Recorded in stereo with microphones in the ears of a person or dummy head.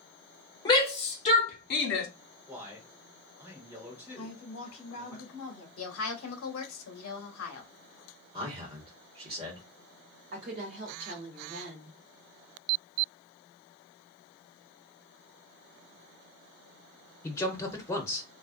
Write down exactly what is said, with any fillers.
Mister Penis! Why, I'm yellow too. I've been walking around with Mother. The Ohio Chemical Works, Toledo, Ohio. I haven't, she said. I could not help telling her then. He jumped up at once.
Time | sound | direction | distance
0.7 | a shout | 25° left (ahead or behind) | 1.3 m
2.5 | a man speaking | 15° right (ahead or behind) | 1.6 m
4.2 | a woman speaking | 85° left | 1.2 m
5.8 | a woman speaking | 80° left | 1.0 m
8.3 | a man speaking | 30° right (ahead or behind) | 1.7 m
10.3 | a woman speaking | 45° right (ahead or behind) | 1.8 m
17.2 | a man speaking | 20° left (ahead or behind) | 0.6 m